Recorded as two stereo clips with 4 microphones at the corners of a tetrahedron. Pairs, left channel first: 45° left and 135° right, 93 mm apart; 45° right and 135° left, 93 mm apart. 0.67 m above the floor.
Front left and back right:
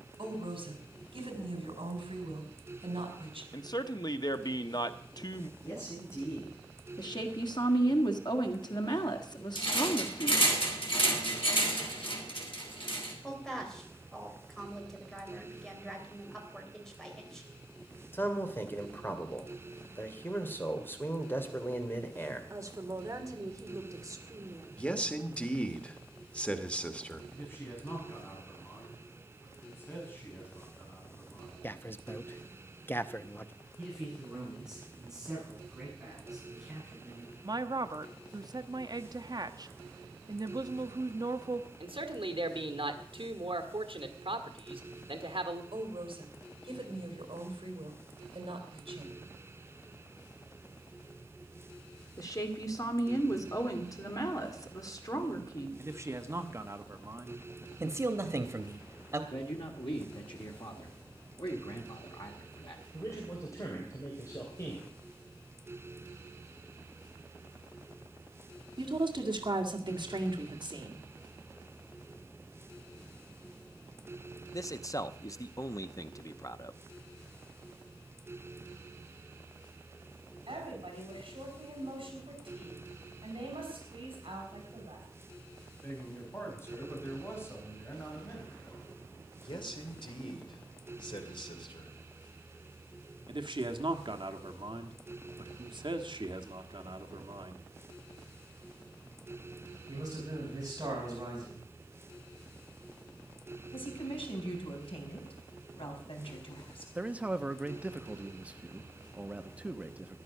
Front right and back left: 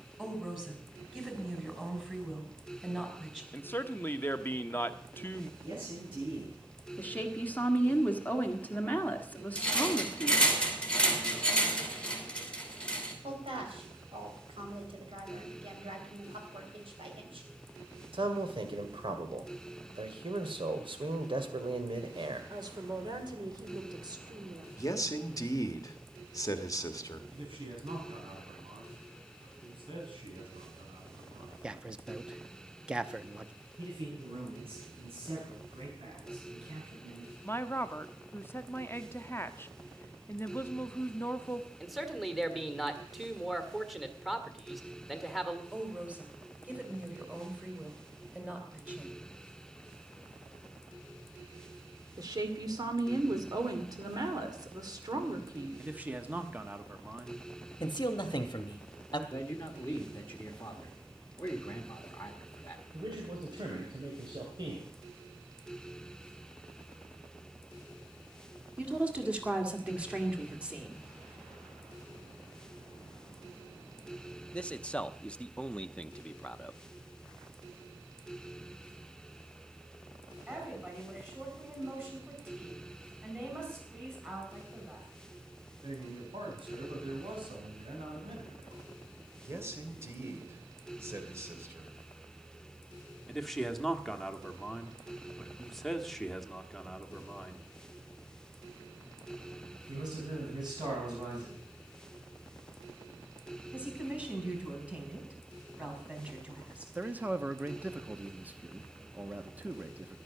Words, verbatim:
O Rosa, give it me of your own free will, and not which. And certainly there be not two... Yes, indeed. The shape you saw me in was owing to the malice of the strongest of you. Hold fast, called calmly to the driver, and began dragging him upward inch by inch. Some will think it improbable. The human soul swinging desperately in mid-air. As for Lord Antony, he looked extremely... Yes, indeed, said his sister. If she has not got out of her mind, who says she has not got out of her mind? Gaffer's boat. Gaffer and what? He defeated the Romans in several great battles. My Robert, who set my egg to hatch, in the bosom of whose Norfolk... And certainly there be not two more fortunate properties than to have a... O Rosa, give it me of your own free will, and not by chain. The shape you saw me in was owing to the malice of a stronger king. And if she has not gone out of her mind... Conceal nothing from me. I, I do not believe that your dear father, or your grandfather either, for that. Richard was determined to make himself king. You told us to describe something strange we had seen. This itself is the only thing to be proud of. Everybody was shortly in motion for tea, and they must squeeze out like the rest. Begging your pardon, sir, but there was someone here not a minute ago. Yes, indeed, said his sister. And if she has not gone out of her mind, but who says she has not gone out of her mind? He must have known that his star was rising. Has he commissioned you to obtain it? Ralph ventured to ask. There is, however, a great difficulty in this feat, or rather two great difficulties.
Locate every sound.
0.2 s a woman speaking: 145° right, 3.5 m
3.5 s a man speaking: 15° left, 0.9 m
5.6 s a man speaking: 105° left, 7.5 m
7.0 s a woman speaking: 20° left, 1.7 m
9.6 s a rattle: 35° left, 3 m
13.2 s a woman speaking: 130° left, 3.5 m
18.1 s a man speaking: 115° left, 2 m
22.5 s a woman speaking: 170° left, 2.0 m
24.8 s a man speaking: 25° right, 1.2 m
27.3 s a man speaking: 110° left, 6 m
31.6 s a man speaking: 70° left, 0.7 m
33.8 s a man speaking: 140° left, 8 m
37.4 s a woman speaking: 105° right, 0.8 m
41.8 s a man speaking: 135° right, 1.6 m
45.7 s a woman speaking: 150° right, 3 m
52.2 s a woman speaking: 95° left, 2 m
55.8 s a man speaking: 165° right, 1.2 m
57.8 s a man speaking: 85° right, 1.1 m
59.3 s a man speaking: 25° left, 1.6 m
62.9 s a man speaking: 100° left, 3 m
68.8 s a woman speaking: 150° right, 2 m
74.5 s a man speaking: 25° left, 0.6 m
80.5 s a woman speaking: 155° right, 6.5 m
85.8 s a man speaking: 110° left, 4.5 m
89.4 s a man speaking: 75° left, 2.5 m
93.3 s a man speaking: 130° right, 1.3 m
99.9 s a man speaking: 175° left, 4.5 m
103.7 s a woman speaking: 60° left, 4 m
107.0 s a man speaking: 175° left, 0.8 m